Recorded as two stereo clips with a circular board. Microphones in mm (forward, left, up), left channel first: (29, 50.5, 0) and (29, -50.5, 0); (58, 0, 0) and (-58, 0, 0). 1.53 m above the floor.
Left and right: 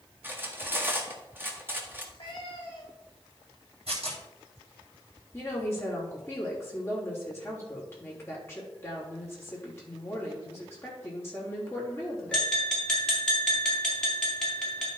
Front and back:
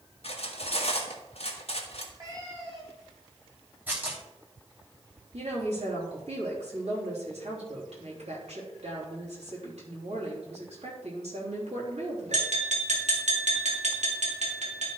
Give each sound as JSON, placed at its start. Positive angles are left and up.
{"t": 0.2, "sound": "cutlery clinking", "azimuth_deg": -20, "distance_m": 1.4}
{"t": 2.1, "sound": "a cat meowing", "azimuth_deg": 125, "distance_m": 3.5}
{"t": 3.9, "sound": "tearing paper", "azimuth_deg": -105, "distance_m": 3.0}
{"t": 5.3, "sound": "a woman speaking", "azimuth_deg": 155, "distance_m": 3.5}
{"t": 12.3, "sound": "tapping", "azimuth_deg": 170, "distance_m": 3.0}